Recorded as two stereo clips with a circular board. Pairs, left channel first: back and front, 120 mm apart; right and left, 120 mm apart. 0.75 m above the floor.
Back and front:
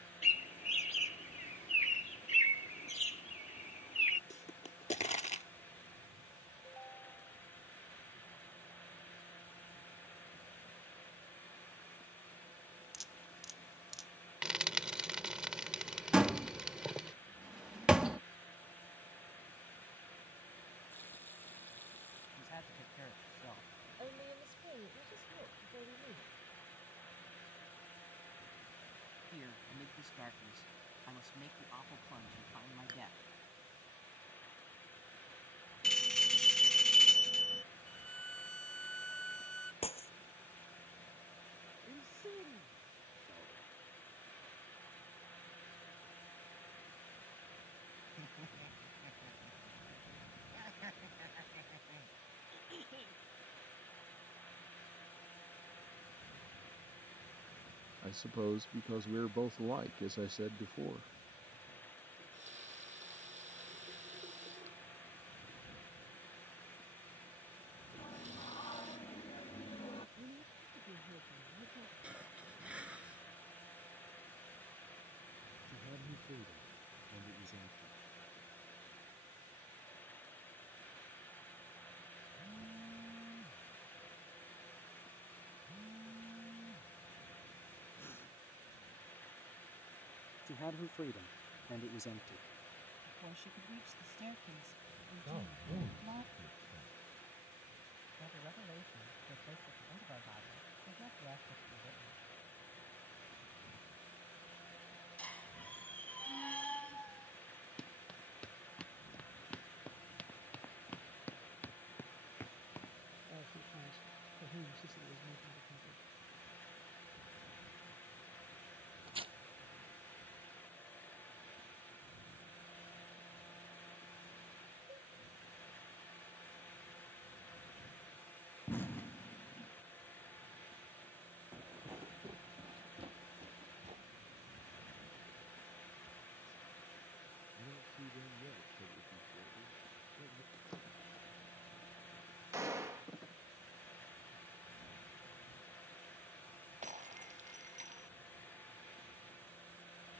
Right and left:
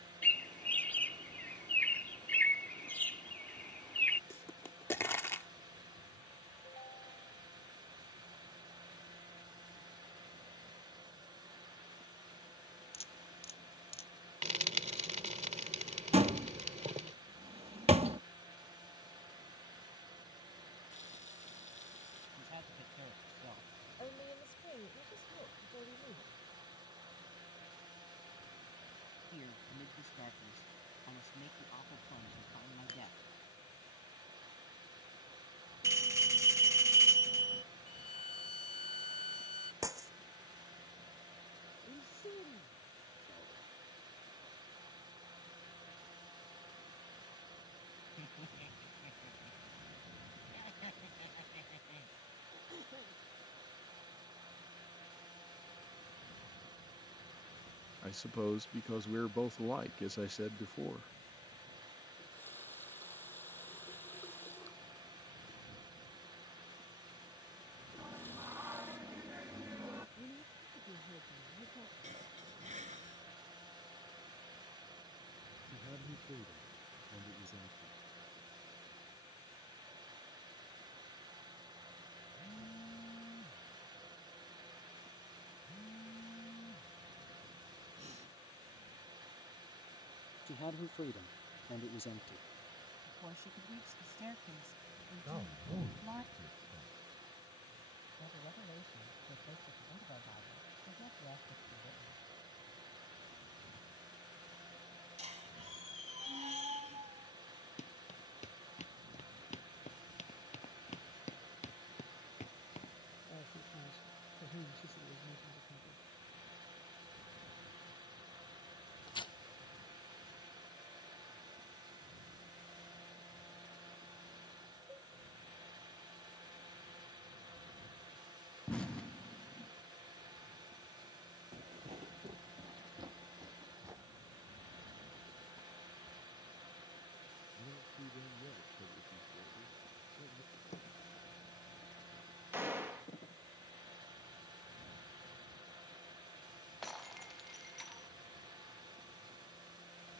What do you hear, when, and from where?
0.2 s a bird: 165° right
4.3 s a pop: 160° right
6.6 s a ringtone: 105° right
12.9 s dripping: 85° right
14.4 s frying: 85° left
16.1 s a door slam: 80° left
20.9 s a running tap: 105° right
22.4 s a man speaking: 115° left
24.0 s a woman speaking: 45° right
29.3 s a man speaking: 85° right
32.9 s dishes clattering: 55° right
35.8 s a bell: 100° left
37.9 s a violin: 95° left
39.8 s breaking glass: 150° left
41.9 s a man speaking: 65° right
48.2 s laughter: 65° right
52.5 s throat clearing: 30° left
58.0 s a man speaking: straight ahead
62.2 s a running tap: 15° right
68.0 s singing: 155° left
70.2 s a woman speaking: 15° right
72.0 s dishes clattering: 80° left
75.7 s a man speaking: 20° left
82.3 s a phone buzzing: 55° right
88.0 s breathing: 110° left
90.5 s a man speaking: 115° right
93.1 s a woman speaking: 20° left
95.2 s a man speaking: 30° left
98.2 s a man speaking: 70° right
105.2 s a squeak: 105° left
107.8 s running footsteps: 100° right; by 113.0 s 110° right
113.3 s a man speaking: 55° right
119.1 s tearing paper: 45° right
124.9 s a cowbell: 15° left
128.7 s an explosion: 150° right
131.5 s footsteps: 80° left; by 137.4 s 5° left
137.6 s a man speaking: 50° right
140.5 s a drawer: 95° right
142.5 s a gunshot: 35° left
146.8 s breaking glass: straight ahead